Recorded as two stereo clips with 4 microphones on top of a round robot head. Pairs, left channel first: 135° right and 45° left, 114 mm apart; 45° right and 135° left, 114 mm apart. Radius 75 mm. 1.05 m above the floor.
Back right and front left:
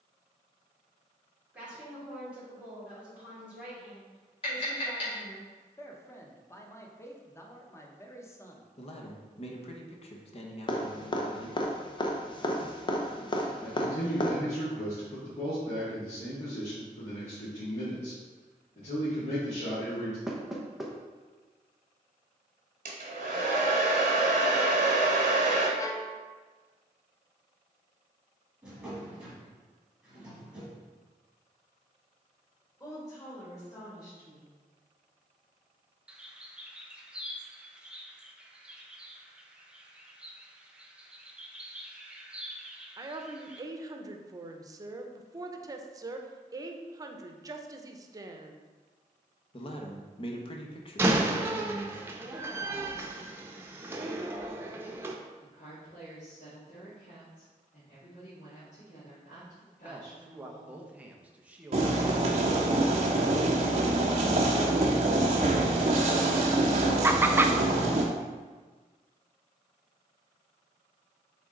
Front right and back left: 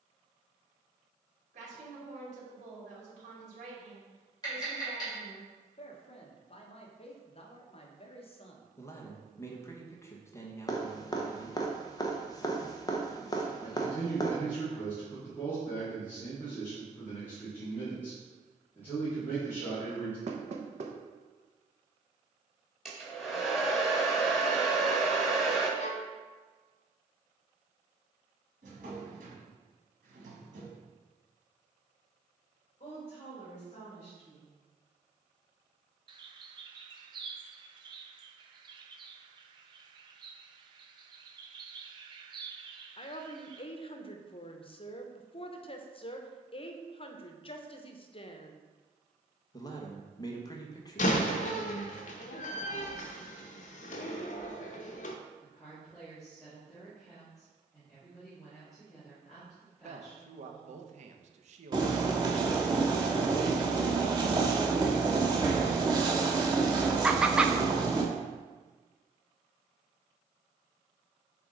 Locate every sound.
1.5 s a woman speaking: 125° left, 3 m
4.4 s tapping: 100° right, 3 m
5.8 s a man speaking: 70° right, 1.1 m
8.8 s a man speaking: 110° right, 1.1 m
10.7 s dripping: 95° right, 0.9 m
13.6 s a man speaking: 115° right, 2.5 m
20.3 s knocking: 130° left, 1.0 m
22.9 s a hair dryer: 50° left, 1.2 m
25.8 s a violin: 75° right, 0.6 m
28.6 s a drawer: 125° left, 1.8 m
32.8 s a woman speaking: 80° right, 2.5 m
36.1 s a bird: 120° left, 1.0 m
43.0 s a woman speaking: 10° right, 0.8 m
49.5 s a man speaking: 100° right, 1.1 m
51.0 s a door slam: 30° right, 0.7 m
55.4 s a woman speaking: 130° right, 2.5 m
59.8 s a man speaking: 120° left, 0.9 m
61.7 s boiling: 85° left, 1.1 m
67.0 s laughter: 70° left, 0.5 m